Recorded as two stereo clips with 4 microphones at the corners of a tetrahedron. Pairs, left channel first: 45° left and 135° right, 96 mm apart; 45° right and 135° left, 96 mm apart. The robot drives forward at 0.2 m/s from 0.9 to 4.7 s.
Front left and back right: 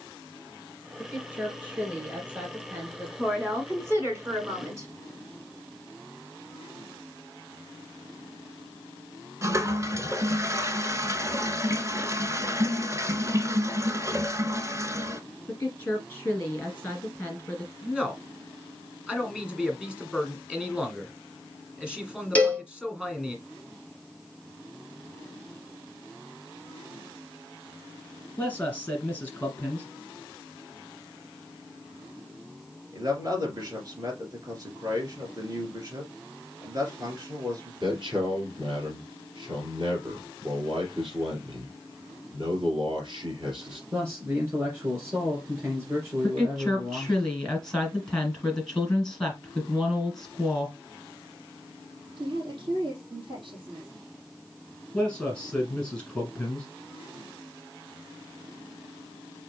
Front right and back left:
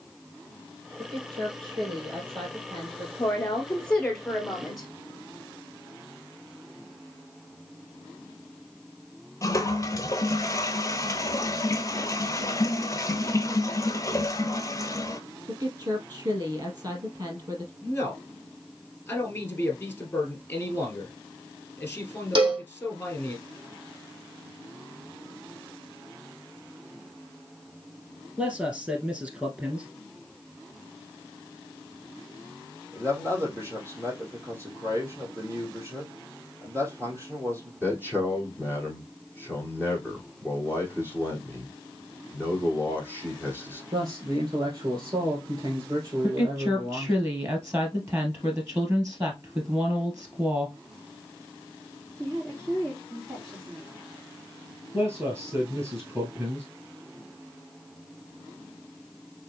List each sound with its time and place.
1.0 s a woman speaking: 150° left, 3 m; by 3.1 s 155° left, 3 m
3.2 s a woman speaking: 105° right, 1.5 m; by 4.9 s 125° right, 1.6 m
9.4 s a toilet flushing: 85° right, 0.6 m
15.5 s a woman speaking: 110° left, 2.0 m
17.8 s a man speaking: 70° right, 1.5 m
22.4 s a cowbell: 115° left, 1.9 m
28.4 s a man speaking: 90° left, 1.6 m
32.9 s a man speaking: 175° right, 2.5 m
37.8 s a man speaking: 160° right, 3 m
43.9 s a man speaking: 165° left, 2.5 m
46.2 s a woman speaking: 125° left, 1.8 m
52.2 s a woman speaking: 170° right, 3.5 m
54.9 s a man speaking: 115° left, 1.2 m